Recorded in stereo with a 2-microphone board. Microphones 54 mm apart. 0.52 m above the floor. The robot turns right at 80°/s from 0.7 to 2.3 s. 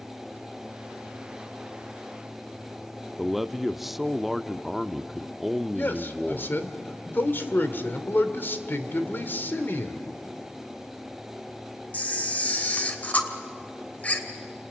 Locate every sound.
3.2 s a man speaking: 5° right (ahead or behind), 0.6 m
5.8 s a man speaking: 40° left (ahead or behind), 2.0 m
11.9 s a camera shutter: 25° left (ahead or behind), 2 m